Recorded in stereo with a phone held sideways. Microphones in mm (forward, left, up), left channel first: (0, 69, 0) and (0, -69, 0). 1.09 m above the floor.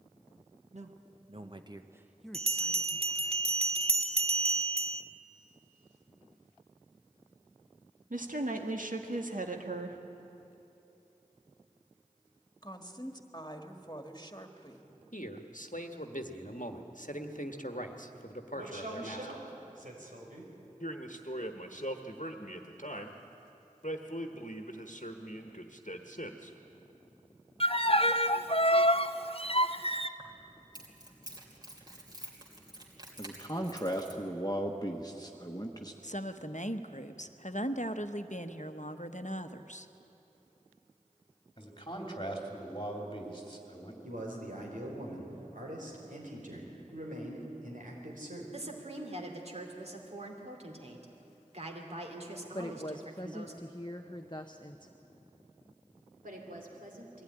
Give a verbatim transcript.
No, no, my dear. You're excited and tired. Mister Knightley shook his head at her. Constance eyed her father sharply. Here, slaves were busy in a moment, setting things to rights for the departure of their master, said Selby. Hearing this story of myself diverted me at the time, but I fully believe it has served me in good stead since. As a contrast to the wild beasts, I went to... Some of the main groups have undoubtedly been here longer than others. As a contrast to the wild beasts, I went... He was the ideal woman, artist and teacher, who remained in active service. The supreme head of the church was a foreign potentate, guided by interests. But it was pleasant to hear her thus answer. But it was pleasant to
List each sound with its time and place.
0.7 s a man speaking: 55° right (ahead or behind), 1.7 m; by 3.3 s 55° left (ahead or behind), 1.3 m
2.3 s a bell: 45° right (ahead or behind), 0.7 m
8.1 s a woman speaking: 75° right (ahead or behind), 1.8 m
12.6 s a woman speaking: 30° left (ahead or behind), 1.6 m
15.1 s a man speaking: 70° left (ahead or behind), 1.4 m
18.6 s a man speaking: 75° right (ahead or behind), 4.5 m
20.8 s a man speaking: 60° left (ahead or behind), 1.2 m
27.6 s a violin: 45° left (ahead or behind), 0.7 m
30.2 s keys jangling: 30° right (ahead or behind), 3 m
33.2 s a man speaking: 30° left (ahead or behind), 1.1 m
36.0 s a woman speaking: 60° left (ahead or behind), 0.9 m
41.6 s a man speaking: 35° left (ahead or behind), 3 m
44.0 s a man speaking: 75° right (ahead or behind), 4.5 m
48.5 s a woman speaking: 50° right (ahead or behind), 3 m
52.5 s a woman speaking: 35° left (ahead or behind), 0.7 m
56.2 s a woman speaking: 85° right, 3 m